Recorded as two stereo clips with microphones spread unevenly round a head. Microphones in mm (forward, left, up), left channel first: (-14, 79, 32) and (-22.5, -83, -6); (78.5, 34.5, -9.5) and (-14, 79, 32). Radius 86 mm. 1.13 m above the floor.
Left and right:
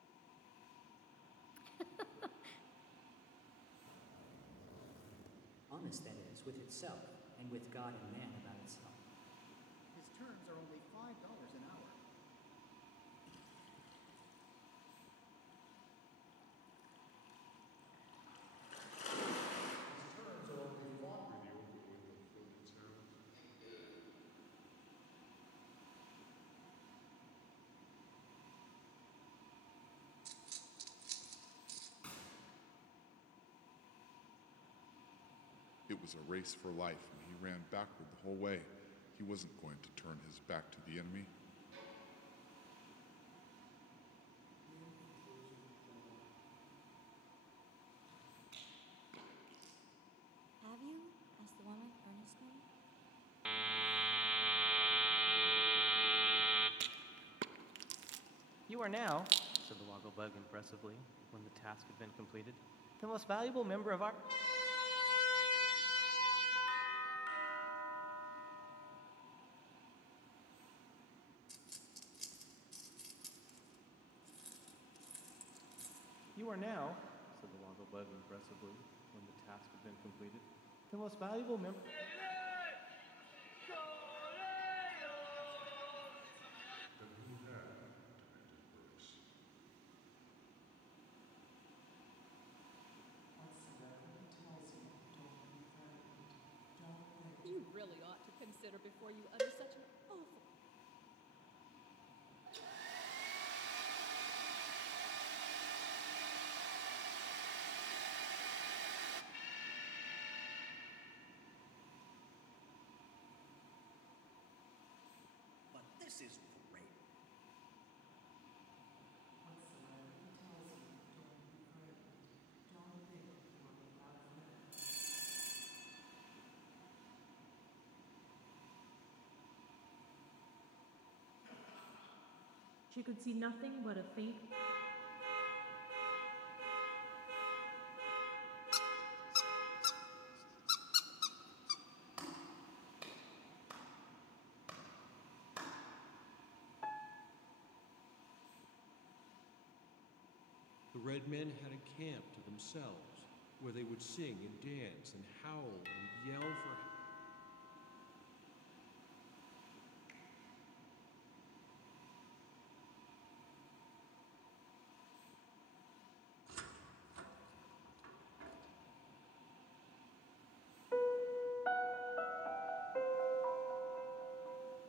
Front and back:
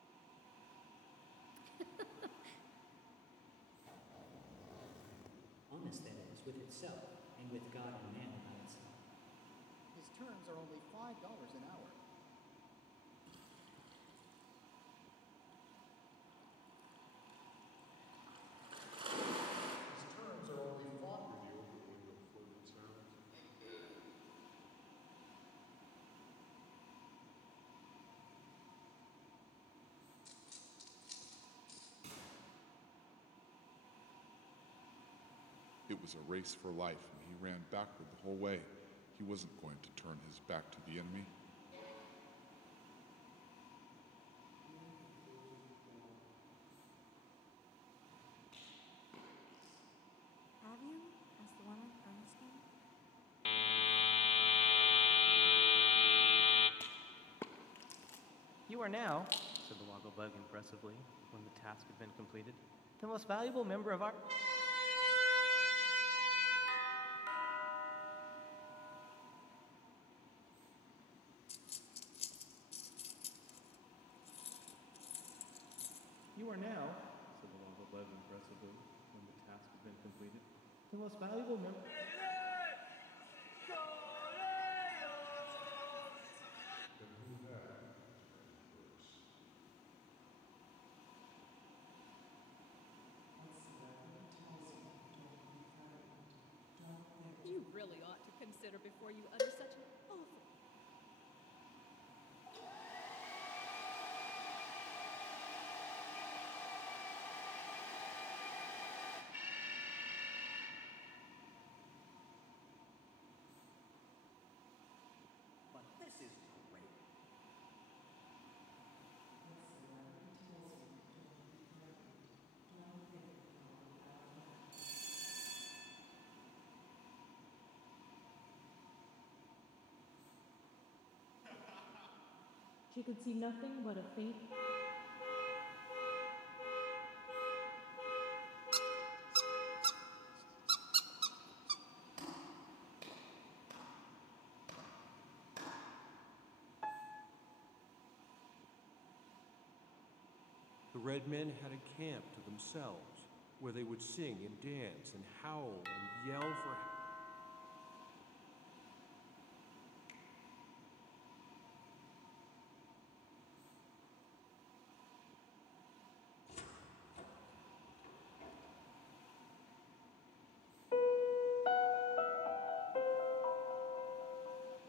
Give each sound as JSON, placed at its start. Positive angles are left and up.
{"t": 1.6, "sound": "a giggle", "azimuth_deg": 170, "distance_m": 0.7}
{"t": 3.9, "sound": "a zipper", "azimuth_deg": 70, "distance_m": 3.0}
{"t": 5.7, "sound": "a man speaking", "azimuth_deg": -165, "distance_m": 2.5}
{"t": 9.9, "sound": "a man speaking", "azimuth_deg": 105, "distance_m": 1.5}
{"t": 13.3, "sound": "a splash", "azimuth_deg": 130, "distance_m": 4.5}
{"t": 19.9, "sound": "a man speaking", "azimuth_deg": 20, "distance_m": 6.0}
{"t": 21.3, "sound": "a man speaking", "azimuth_deg": 110, "distance_m": 4.0}
{"t": 23.3, "sound": "throat clearing", "azimuth_deg": 50, "distance_m": 5.0}
{"t": 30.2, "sound": "a dropped coin", "azimuth_deg": -120, "distance_m": 1.6}
{"t": 32.0, "sound": "a gunshot", "azimuth_deg": 165, "distance_m": 5.0}
{"t": 35.9, "sound": "a man speaking", "azimuth_deg": 130, "distance_m": 0.7}
{"t": 41.7, "sound": "a violin", "azimuth_deg": -85, "distance_m": 7.0}
{"t": 44.7, "sound": "a drawer", "azimuth_deg": -155, "distance_m": 4.5}
{"t": 48.5, "sound": "a rattle", "azimuth_deg": -115, "distance_m": 6.5}
{"t": 50.6, "sound": "a woman speaking", "azimuth_deg": -65, "distance_m": 0.7}
{"t": 53.5, "sound": "a buzzer", "azimuth_deg": -10, "distance_m": 0.8}
{"t": 56.8, "sound": "a rattle", "azimuth_deg": -105, "distance_m": 0.8}
{"t": 58.7, "sound": "a man speaking", "azimuth_deg": -75, "distance_m": 0.7}
{"t": 64.2, "sound": "a siren", "azimuth_deg": 145, "distance_m": 6.5}
{"t": 66.7, "sound": "a doorbell", "azimuth_deg": 95, "distance_m": 7.0}
{"t": 71.5, "sound": "a dropped coin", "azimuth_deg": 5, "distance_m": 1.4}
{"t": 76.4, "sound": "a man speaking", "azimuth_deg": 180, "distance_m": 1.1}
{"t": 81.8, "sound": "singing", "azimuth_deg": 60, "distance_m": 0.8}
{"t": 87.0, "sound": "a man speaking", "azimuth_deg": -95, "distance_m": 5.0}
{"t": 93.4, "sound": "a woman speaking", "azimuth_deg": 150, "distance_m": 7.5}
{"t": 97.4, "sound": "a woman speaking", "azimuth_deg": -35, "distance_m": 0.7}
{"t": 99.4, "sound": "a cowbell", "azimuth_deg": -15, "distance_m": 0.8}
{"t": 102.5, "sound": "a hair dryer", "azimuth_deg": -115, "distance_m": 1.3}
{"t": 109.3, "sound": "an alarm", "azimuth_deg": 90, "distance_m": 2.5}
{"t": 115.7, "sound": "a man speaking", "azimuth_deg": -125, "distance_m": 2.0}
{"t": 119.4, "sound": "a woman speaking", "azimuth_deg": -170, "distance_m": 9.0}
{"t": 124.7, "sound": "a bell", "azimuth_deg": -175, "distance_m": 4.5}
{"t": 131.4, "sound": "laughter", "azimuth_deg": 75, "distance_m": 8.0}
{"t": 132.9, "sound": "a woman speaking", "azimuth_deg": -80, "distance_m": 0.9}
{"t": 134.5, "sound": "an alarm", "azimuth_deg": -120, "distance_m": 7.0}
{"t": 138.7, "sound": "a squeak", "azimuth_deg": 120, "distance_m": 0.6}
{"t": 142.2, "sound": "a clap", "azimuth_deg": -175, "distance_m": 5.0}
{"t": 146.8, "sound": "a piano", "azimuth_deg": 130, "distance_m": 0.7}
{"t": 150.9, "sound": "a man speaking", "azimuth_deg": 65, "distance_m": 0.9}
{"t": 155.8, "sound": "a doorbell", "azimuth_deg": 40, "distance_m": 1.7}
{"t": 160.1, "sound": "a finger snap", "azimuth_deg": 0, "distance_m": 3.0}
{"t": 166.5, "sound": "a cupboard door", "azimuth_deg": -75, "distance_m": 1.6}
{"t": 170.9, "sound": "a piano", "azimuth_deg": 5, "distance_m": 1.0}